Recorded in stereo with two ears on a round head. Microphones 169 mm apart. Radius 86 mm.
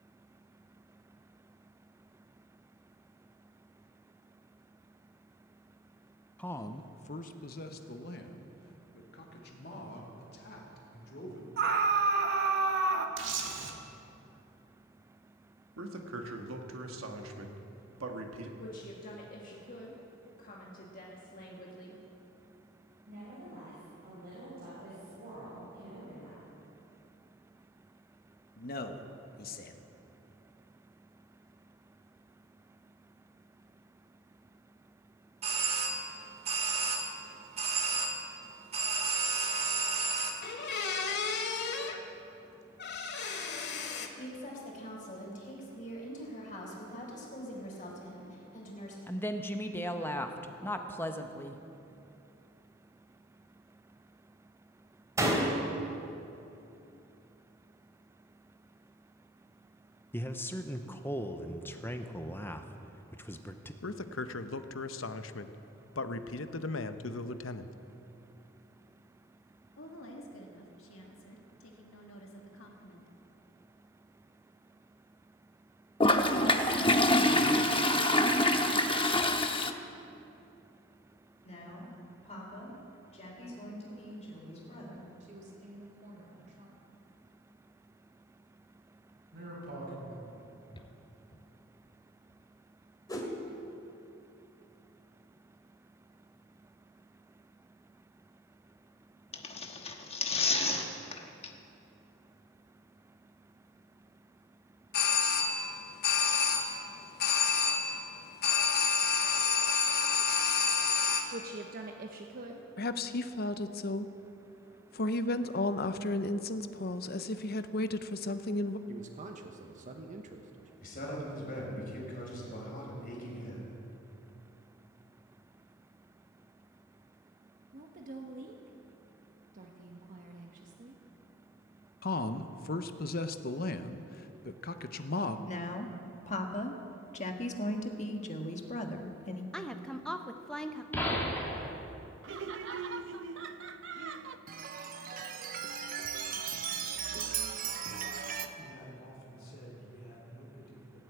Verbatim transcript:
Kong first possessed the land, but Kakachma attacked and drove it. Ah! Bertha Kircher looked her astonishment, but repeated. Would she have done it if she could? Commented Dennis languidly. Nevertheless, a little Douglas squirrel can open up. No, he said. And then Jimmy Dale laughed, not pleasantly. He had a certain cold and tranquil laugh, which was particular. Bertha Kircher looked her astonishment, but repeated the demand to the lieutenant. Oh, the light is good enough, she answered, taking no notice of the compliment. Would she have done it if she could? Perhaps he felt it so, for he went on after an instant's pause, as if he had waited for something in... He was conscious of a sudden interest. He sat up in his bed and became conscious of a hot and aching head. Won't the dough leak? Dorothy inquired anxiously. Han first possessed the land, but Kakachama... Now, Papa, Jappy's going to be Joey's brother, and he... I have come off with flying cup.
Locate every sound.
6.4 s a man speaking: 5° left (ahead or behind), 0.7 m; by 11.5 s 55° left (ahead or behind), 4 m
11.6 s a scream: 60° right (ahead or behind), 1.3 m
13.2 s a camera shutter: 75° right (ahead or behind), 2.0 m
15.8 s a man speaking: 80° right, 1.6 m
18.6 s a woman speaking: 50° left (ahead or behind), 1.7 m
23.1 s a woman speaking: 60° right (ahead or behind), 5.5 m
28.6 s a man speaking: 55° left (ahead or behind), 1.1 m
35.4 s a doorbell: 30° right (ahead or behind), 1.4 m
40.4 s a squeak: 60° left (ahead or behind), 1.4 m
44.2 s a woman speaking: 40° left (ahead or behind), 4 m
49.1 s a woman speaking: 10° left (ahead or behind), 0.8 m
55.2 s a door slam: 15° right (ahead or behind), 3 m
60.1 s a man speaking: 10° left (ahead or behind), 0.7 m
63.8 s a man speaking: 75° left (ahead or behind), 0.8 m
69.8 s a woman speaking: 75° left (ahead or behind), 1.8 m
76.0 s a toilet flushing: 30° left (ahead or behind), 0.7 m
81.4 s a woman speaking: 35° left (ahead or behind), 4.5 m
85.2 s a woman speaking: 40° right (ahead or behind), 3.5 m
89.3 s a man speaking: 60° right (ahead or behind), 7 m
90.7 s footsteps: 25° left (ahead or behind), 1.1 m; by 92.4 s 35° left (ahead or behind), 1.9 m
93.1 s a whoosh: 20° left (ahead or behind), 2 m
99.3 s tearing paper: 35° left (ahead or behind), 1.2 m
104.9 s a doorbell: 50° left (ahead or behind), 1.0 m
111.3 s a woman speaking: 50° right (ahead or behind), 1.0 m
112.8 s a woman speaking: 55° left (ahead or behind), 0.7 m
118.9 s a man speaking: 40° right (ahead or behind), 1.1 m
120.8 s a man speaking: 50° left (ahead or behind), 4.5 m
127.7 s a woman speaking: 45° right (ahead or behind), 1.1 m
132.0 s a man speaking: 50° left (ahead or behind), 0.7 m
135.5 s a woman speaking: 40° left (ahead or behind), 1.4 m
139.5 s a woman speaking: 5° left (ahead or behind), 0.7 m
140.9 s a gunshot: 10° left (ahead or behind), 2.5 m
142.2 s laughter: 75° right (ahead or behind), 0.9 m
144.5 s a chime: 45° right (ahead or behind), 0.9 m
148.6 s a man speaking: 55° left (ahead or behind), 2.5 m